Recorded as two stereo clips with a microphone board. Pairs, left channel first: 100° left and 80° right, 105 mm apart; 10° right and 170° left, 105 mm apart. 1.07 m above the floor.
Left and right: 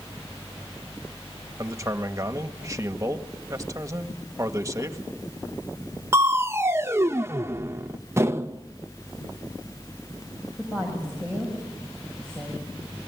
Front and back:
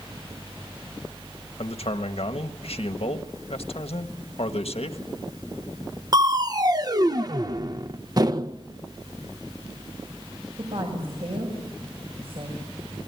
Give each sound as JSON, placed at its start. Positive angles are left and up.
{"t": 1.6, "sound": "a man speaking", "azimuth_deg": -20, "distance_m": 1.6}
{"t": 6.1, "sound": "crushing", "azimuth_deg": -140, "distance_m": 0.8}
{"t": 10.6, "sound": "a woman speaking", "azimuth_deg": -175, "distance_m": 6.5}